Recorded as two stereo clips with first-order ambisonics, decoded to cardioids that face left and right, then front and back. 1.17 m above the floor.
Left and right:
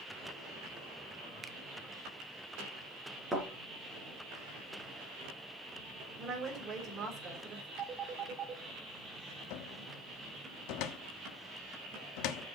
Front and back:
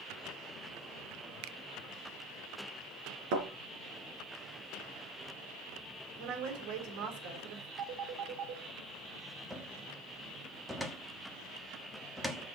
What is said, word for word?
When I went away to Moscow for the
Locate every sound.
1.4 s a finger snap: 170° right, 0.5 m
3.3 s a thud: 170° right, 3.5 m
6.2 s a woman speaking: 150° right, 3.5 m
7.8 s a phone ringing: 155° right, 1.8 m
9.5 s a cupboard door: 95° left, 1.2 m